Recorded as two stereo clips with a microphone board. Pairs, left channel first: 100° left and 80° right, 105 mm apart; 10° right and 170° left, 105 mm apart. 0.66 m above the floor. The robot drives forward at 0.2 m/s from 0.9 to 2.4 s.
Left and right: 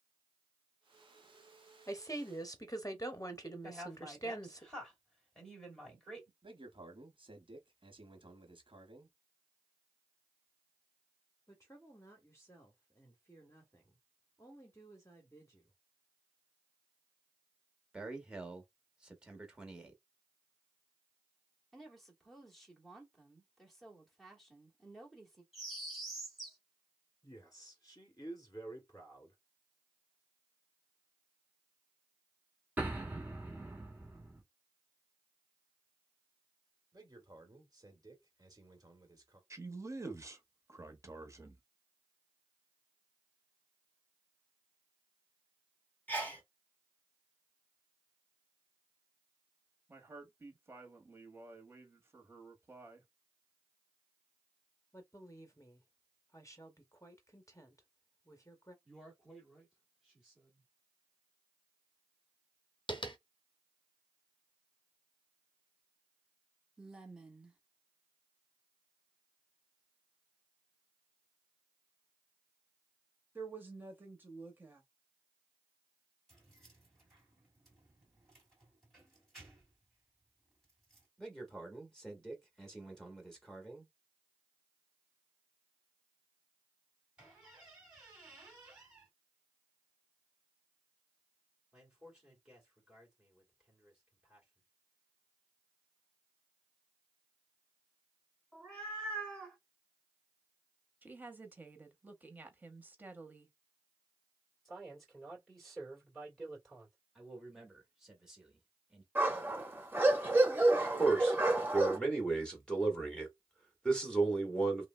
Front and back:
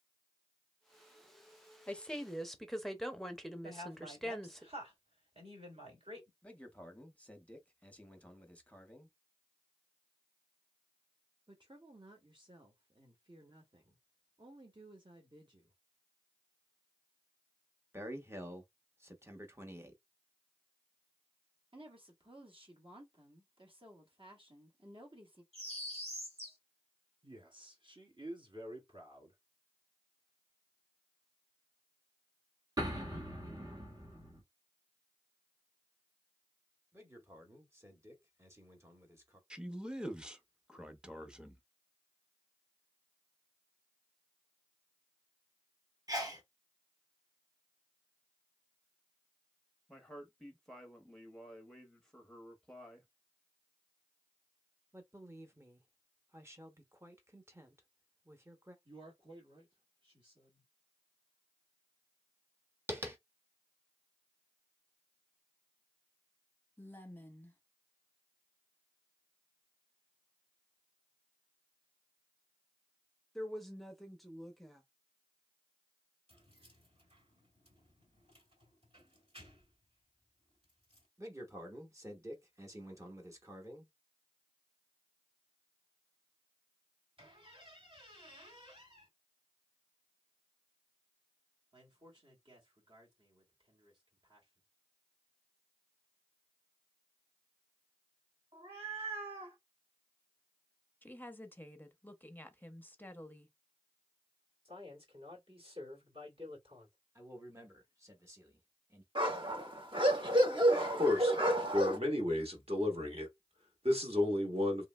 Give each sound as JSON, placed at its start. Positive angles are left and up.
{"t": 1.9, "sound": "a woman speaking", "azimuth_deg": 60, "distance_m": 0.6}
{"t": 3.6, "sound": "a woman speaking", "azimuth_deg": -175, "distance_m": 2.0}
{"t": 6.4, "sound": "a man speaking", "azimuth_deg": -85, "distance_m": 0.8}
{"t": 11.5, "sound": "a woman speaking", "azimuth_deg": 150, "distance_m": 0.8}
{"t": 17.9, "sound": "a man speaking", "azimuth_deg": -150, "distance_m": 0.7}
{"t": 21.7, "sound": "a woman speaking", "azimuth_deg": -170, "distance_m": 1.3}
{"t": 25.5, "sound": "a bird", "azimuth_deg": -170, "distance_m": 1.4}
{"t": 27.2, "sound": "a man speaking", "azimuth_deg": 145, "distance_m": 1.4}
{"t": 32.8, "sound": "an explosion", "azimuth_deg": -150, "distance_m": 1.1}
{"t": 36.9, "sound": "a man speaking", "azimuth_deg": -125, "distance_m": 1.2}
{"t": 39.5, "sound": "a man speaking", "azimuth_deg": -110, "distance_m": 0.7}
{"t": 46.1, "sound": "a sneeze", "azimuth_deg": 155, "distance_m": 0.9}
{"t": 49.9, "sound": "a man speaking", "azimuth_deg": -90, "distance_m": 0.8}
{"t": 54.9, "sound": "a woman speaking", "azimuth_deg": 125, "distance_m": 0.6}
{"t": 58.9, "sound": "a man speaking", "azimuth_deg": -165, "distance_m": 1.1}
{"t": 62.9, "sound": "tapping", "azimuth_deg": 105, "distance_m": 0.5}
{"t": 66.8, "sound": "a woman speaking", "azimuth_deg": -15, "distance_m": 0.7}
{"t": 73.3, "sound": "a woman speaking", "azimuth_deg": -95, "distance_m": 0.6}
{"t": 76.3, "sound": "keys jangling", "azimuth_deg": -170, "distance_m": 2.0}
{"t": 81.2, "sound": "a man speaking", "azimuth_deg": 175, "distance_m": 1.0}
{"t": 87.2, "sound": "a squeak", "azimuth_deg": -160, "distance_m": 2.0}
{"t": 91.7, "sound": "a man speaking", "azimuth_deg": -160, "distance_m": 1.8}
{"t": 98.5, "sound": "a cat meowing", "azimuth_deg": -175, "distance_m": 1.3}
{"t": 101.0, "sound": "a woman speaking", "azimuth_deg": -50, "distance_m": 0.5}
{"t": 104.7, "sound": "a man speaking", "azimuth_deg": -170, "distance_m": 2.0}
{"t": 107.2, "sound": "a man speaking", "azimuth_deg": -160, "distance_m": 1.1}
{"t": 109.2, "sound": "a dog barking", "azimuth_deg": -150, "distance_m": 0.9}
{"t": 111.0, "sound": "a man speaking", "azimuth_deg": 180, "distance_m": 1.6}